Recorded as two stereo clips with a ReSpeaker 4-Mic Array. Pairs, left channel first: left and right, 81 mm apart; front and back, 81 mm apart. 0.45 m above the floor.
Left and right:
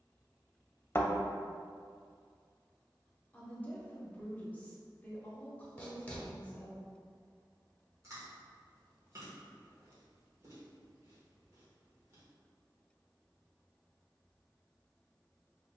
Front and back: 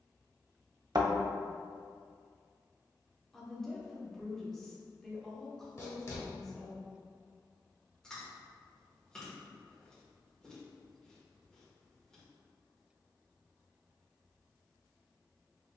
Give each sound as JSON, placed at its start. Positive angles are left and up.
{"t": 0.9, "sound": "a thud", "azimuth_deg": 150, "distance_m": 0.7}
{"t": 3.3, "sound": "a woman speaking", "azimuth_deg": 75, "distance_m": 1.1}
{"t": 5.8, "sound": "writing", "azimuth_deg": 25, "distance_m": 1.2}
{"t": 8.0, "sound": "chewing", "azimuth_deg": -75, "distance_m": 1.5}